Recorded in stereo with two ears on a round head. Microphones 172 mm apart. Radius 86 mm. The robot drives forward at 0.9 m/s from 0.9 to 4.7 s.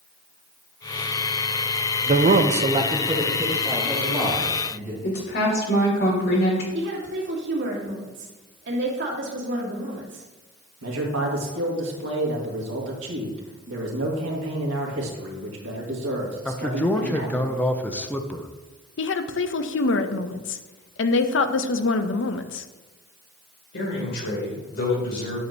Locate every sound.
2.1 s a man speaking: 40° right (ahead or behind), 0.5 m; by 4.9 s 10° right (ahead or behind), 2.5 m
5.0 s a woman speaking: 50° left (ahead or behind), 2.5 m
6.7 s a woman speaking: 65° right (ahead or behind), 2 m
10.8 s a man speaking: 75° right (ahead or behind), 1.7 m
16.4 s a man speaking: 5° left (ahead or behind), 0.6 m
19.0 s a woman speaking: 65° left (ahead or behind), 0.6 m
23.7 s a man speaking: 60° left (ahead or behind), 2.5 m